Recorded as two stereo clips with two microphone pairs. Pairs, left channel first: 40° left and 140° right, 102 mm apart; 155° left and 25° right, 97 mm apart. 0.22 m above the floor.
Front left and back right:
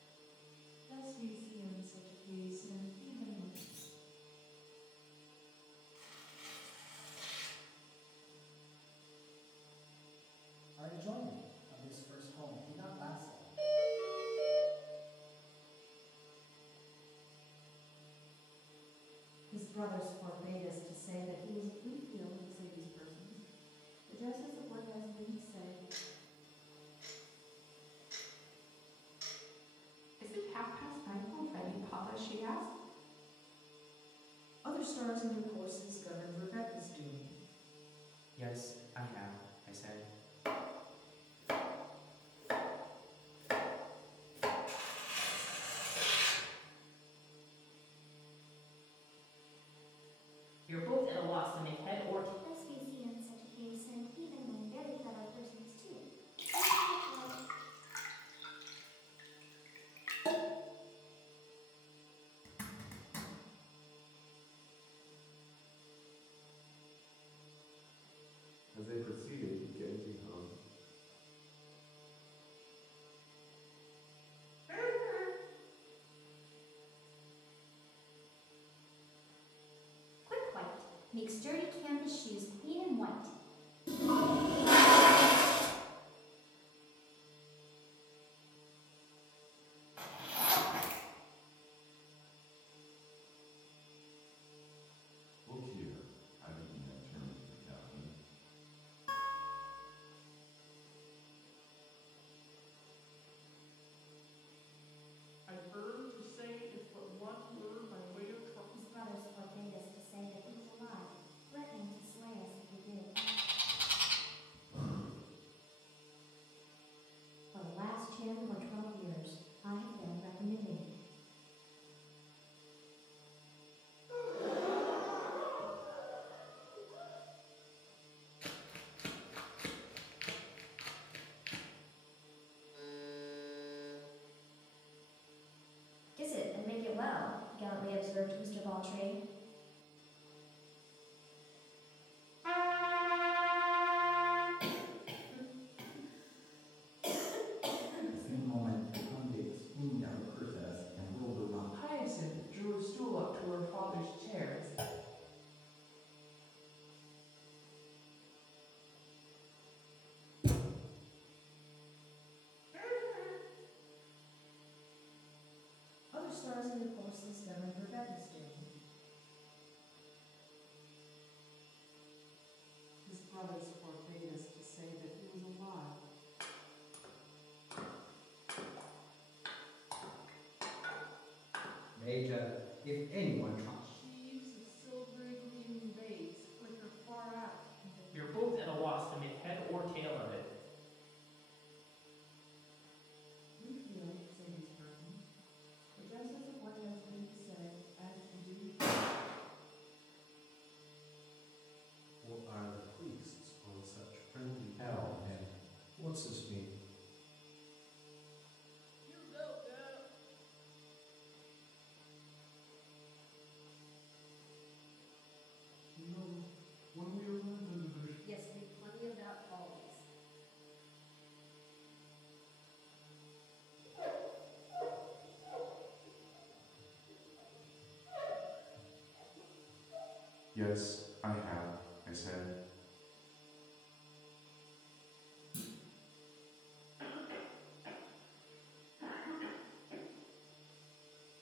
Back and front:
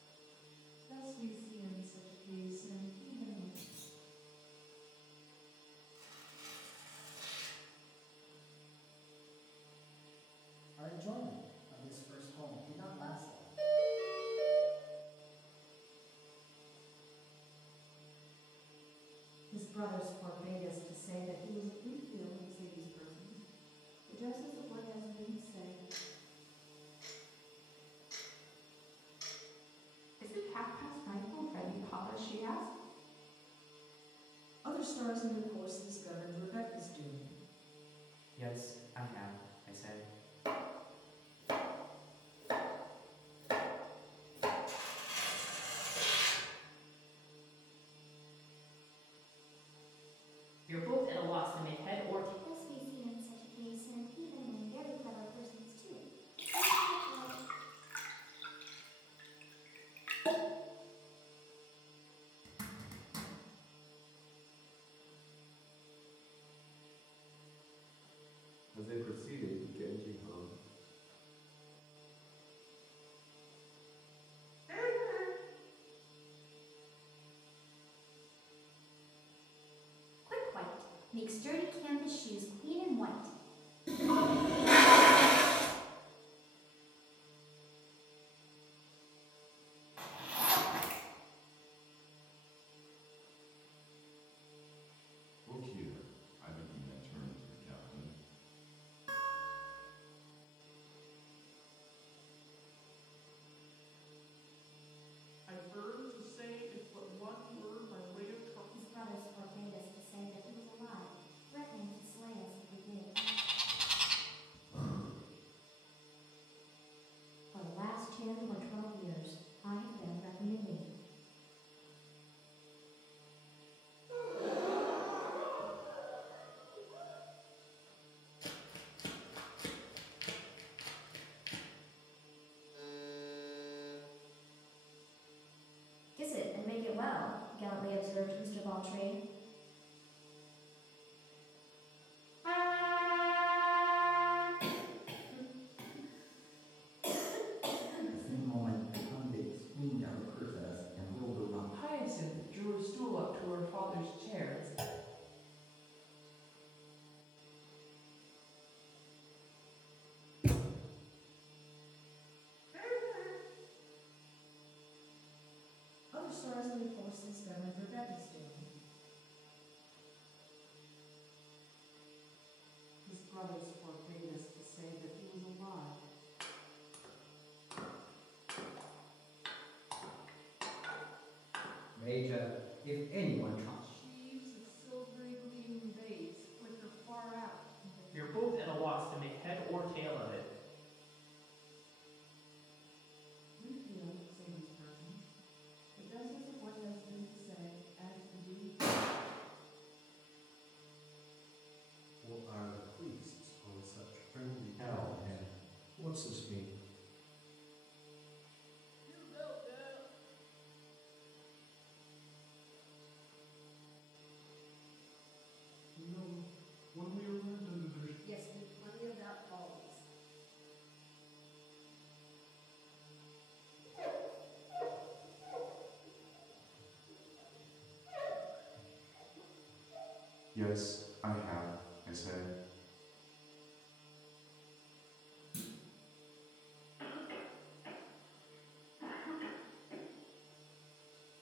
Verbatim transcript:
Thus we see in such a case and even more. Our enjoyment of this first home did not last long. His brothers forbade us to say that he was a free field to say these persons, but just as the word has been said. Is it half past nine already, Papa? She asked. Other stars in their courses governed Rebecca's doom. Yes, I have, I said. You're both at a loss to make head or tail. Thus we see in such a case, and even when very clever persons too. As they proceeded, Genji hummed. Make sturdy canvas shoes, clean and white. Look here, I began to turn to the captain. I've heard to say if but one word by way of trouble. His brothers forbade us to say that he was alive, threatening to slay us if we did. For the last ten or twelve years, I have been recommending you. Kiss it and make it well, gallantly observed Mister Baltray. Hyacinth drew her stool up to her father's chair. Other stars in the courses governed Rebecca's doom. His brothers forbade us to say that he was alive. Major, if anyone tries. Sheaves of silvery gleaming bays flicker far out. You're both at a loss to make head or tail of it. We feel, say these persons, the justice of what has been said as to do. What are the priests on such friendly hell, and what's this mean? You know, when we arrived under the... Yes, we have plenty of that always. Yes, I have, I said.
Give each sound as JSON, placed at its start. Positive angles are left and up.
{"t": 0.9, "sound": "a woman speaking", "azimuth_deg": 10, "distance_m": 1.6}
{"t": 3.5, "sound": "a clunk", "azimuth_deg": 125, "distance_m": 1.4}
{"t": 6.0, "sound": "tearing paper", "azimuth_deg": -60, "distance_m": 0.9}
{"t": 10.8, "sound": "a man speaking", "azimuth_deg": 175, "distance_m": 1.4}
{"t": 13.6, "sound": "a doorbell", "azimuth_deg": -175, "distance_m": 1.9}
{"t": 19.5, "sound": "a woman speaking", "azimuth_deg": 80, "distance_m": 2.0}
{"t": 21.8, "sound": "a woman speaking", "azimuth_deg": -5, "distance_m": 1.8}
{"t": 25.9, "sound": "ticking", "azimuth_deg": 165, "distance_m": 1.3}
{"t": 30.2, "sound": "a woman speaking", "azimuth_deg": 125, "distance_m": 1.7}
{"t": 34.6, "sound": "a woman speaking", "azimuth_deg": -25, "distance_m": 1.5}
{"t": 38.4, "sound": "a man speaking", "azimuth_deg": 125, "distance_m": 1.0}
{"t": 40.5, "sound": "chopping", "azimuth_deg": -55, "distance_m": 1.2}
{"t": 44.7, "sound": "tearing paper", "azimuth_deg": 115, "distance_m": 1.6}
{"t": 50.7, "sound": "a woman speaking", "azimuth_deg": -5, "distance_m": 1.0}
{"t": 52.4, "sound": "a woman speaking", "azimuth_deg": -35, "distance_m": 2.0}
{"t": 56.4, "sound": "a splash", "azimuth_deg": 90, "distance_m": 0.7}
{"t": 62.5, "sound": "a zipper", "azimuth_deg": -25, "distance_m": 0.9}
{"t": 68.7, "sound": "a man speaking", "azimuth_deg": 70, "distance_m": 1.3}
{"t": 74.7, "sound": "laughter", "azimuth_deg": 85, "distance_m": 1.7}
{"t": 80.3, "sound": "a woman speaking", "azimuth_deg": -80, "distance_m": 1.1}
{"t": 83.9, "sound": "a toilet flushing", "azimuth_deg": 75, "distance_m": 0.6}
{"t": 90.0, "sound": "a zipper", "azimuth_deg": -85, "distance_m": 0.9}
{"t": 95.5, "sound": "a man speaking", "azimuth_deg": 75, "distance_m": 1.3}
{"t": 99.1, "sound": "a guitar", "azimuth_deg": 5, "distance_m": 0.6}
{"t": 105.5, "sound": "a woman speaking", "azimuth_deg": 75, "distance_m": 0.9}
{"t": 108.7, "sound": "a woman speaking", "azimuth_deg": 110, "distance_m": 1.0}
{"t": 113.2, "sound": "a bird", "azimuth_deg": -95, "distance_m": 0.5}
{"t": 114.5, "sound": "breathing", "azimuth_deg": -175, "distance_m": 1.5}
{"t": 117.5, "sound": "a woman speaking", "azimuth_deg": 175, "distance_m": 1.3}
{"t": 124.1, "sound": "a gasp", "azimuth_deg": -5, "distance_m": 0.9}
{"t": 128.4, "sound": "crumpling", "azimuth_deg": 115, "distance_m": 0.7}
{"t": 132.7, "sound": "a buzzer", "azimuth_deg": -35, "distance_m": 1.8}
{"t": 136.2, "sound": "a woman speaking", "azimuth_deg": 115, "distance_m": 1.5}
{"t": 142.4, "sound": "a trumpet", "azimuth_deg": 130, "distance_m": 1.1}
{"t": 144.6, "sound": "a cough", "azimuth_deg": 160, "distance_m": 1.1}
{"t": 148.1, "sound": "a man speaking", "azimuth_deg": -90, "distance_m": 1.3}
{"t": 151.7, "sound": "a woman speaking", "azimuth_deg": 20, "distance_m": 1.1}
{"t": 154.8, "sound": "a clunk", "azimuth_deg": 55, "distance_m": 0.6}
{"t": 160.4, "sound": "a thud", "azimuth_deg": -100, "distance_m": 0.6}
{"t": 162.7, "sound": "laughter", "azimuth_deg": 115, "distance_m": 1.4}
{"t": 166.1, "sound": "a woman speaking", "azimuth_deg": 30, "distance_m": 1.7}
{"t": 173.1, "sound": "a woman speaking", "azimuth_deg": -90, "distance_m": 1.4}
{"t": 176.4, "sound": "chopping", "azimuth_deg": 55, "distance_m": 0.8}
{"t": 182.0, "sound": "a man speaking", "azimuth_deg": 105, "distance_m": 1.4}
{"t": 183.8, "sound": "a woman speaking", "azimuth_deg": 95, "distance_m": 1.1}
{"t": 188.1, "sound": "a woman speaking", "azimuth_deg": -45, "distance_m": 1.6}
{"t": 193.6, "sound": "a woman speaking", "azimuth_deg": 30, "distance_m": 1.1}
{"t": 198.8, "sound": "a gunshot", "azimuth_deg": 5, "distance_m": 2.0}
{"t": 202.2, "sound": "a man speaking", "azimuth_deg": -40, "distance_m": 1.2}
{"t": 204.8, "sound": "a man speaking", "azimuth_deg": 50, "distance_m": 1.3}
{"t": 209.1, "sound": "a child speaking", "azimuth_deg": 130, "distance_m": 0.7}
{"t": 215.9, "sound": "a man speaking", "azimuth_deg": 75, "distance_m": 1.8}
{"t": 218.2, "sound": "a woman speaking", "azimuth_deg": 5, "distance_m": 1.9}
{"t": 223.8, "sound": "a squeak", "azimuth_deg": 70, "distance_m": 1.3}
{"t": 230.6, "sound": "a man speaking", "azimuth_deg": -15, "distance_m": 1.2}
{"t": 235.5, "sound": "a clunk", "azimuth_deg": 60, "distance_m": 1.9}
{"t": 237.0, "sound": "a cough", "azimuth_deg": -160, "distance_m": 1.3}